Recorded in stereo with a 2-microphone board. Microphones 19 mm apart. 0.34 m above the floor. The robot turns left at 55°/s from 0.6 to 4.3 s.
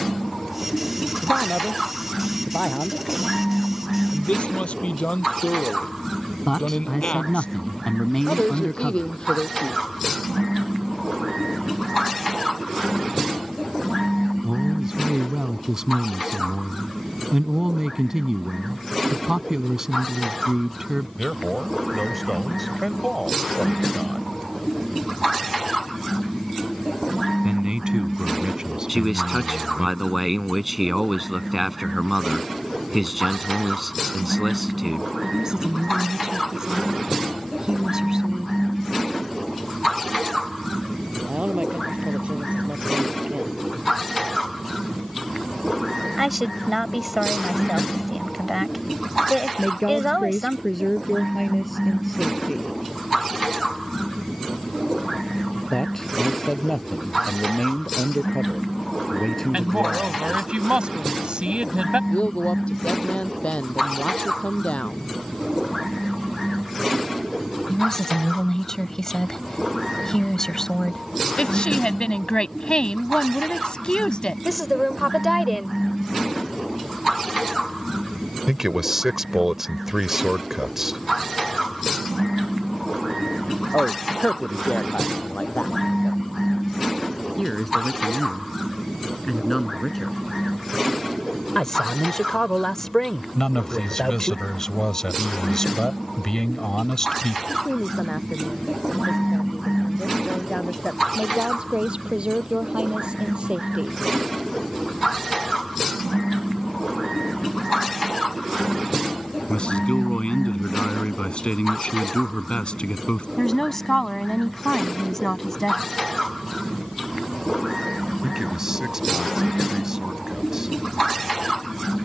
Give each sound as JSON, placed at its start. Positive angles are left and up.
{"t": 1.2, "sound": "a man speaking", "side_deg": -70}
{"t": 4.1, "sound": "a man speaking", "side_deg": 80}
{"t": 6.5, "sound": "a man speaking", "side_deg": 20}
{"t": 8.3, "sound": "a woman speaking", "side_deg": 50}
{"t": 14.4, "sound": "a man speaking", "side_deg": -25}
{"t": 21.2, "sound": "a man speaking", "side_deg": 5}
{"t": 27.4, "sound": "a man speaking", "side_deg": -35}
{"t": 28.9, "sound": "a man speaking", "side_deg": 0}
{"t": 35.2, "sound": "a woman speaking", "side_deg": -30}
{"t": 41.3, "sound": "a man speaking", "side_deg": -75}
{"t": 46.2, "sound": "a woman speaking", "side_deg": -5}
{"t": 49.6, "sound": "a woman speaking", "side_deg": 0}
{"t": 55.7, "sound": "a man speaking", "side_deg": 20}
{"t": 59.5, "sound": "a woman speaking", "side_deg": -60}
{"t": 62.1, "sound": "a woman speaking", "side_deg": 75}
{"t": 67.7, "sound": "a woman speaking", "side_deg": 30}
{"t": 71.4, "sound": "a woman speaking", "side_deg": 50}
{"t": 74.5, "sound": "a woman speaking", "side_deg": 0}
{"t": 78.5, "sound": "a man speaking", "side_deg": -25}
{"t": 83.7, "sound": "a man speaking", "side_deg": 85}
{"t": 87.4, "sound": "a man speaking", "side_deg": 15}
{"t": 91.5, "sound": "a man speaking", "side_deg": 20}
{"t": 93.3, "sound": "a man speaking", "side_deg": 30}
{"t": 97.5, "sound": "a woman speaking", "side_deg": 15}
{"t": 101.2, "sound": "a woman speaking", "side_deg": -60}
{"t": 109.5, "sound": "a man speaking", "side_deg": 55}
{"t": 113.4, "sound": "a woman speaking", "side_deg": 25}
{"t": 118.2, "sound": "a man speaking", "side_deg": -25}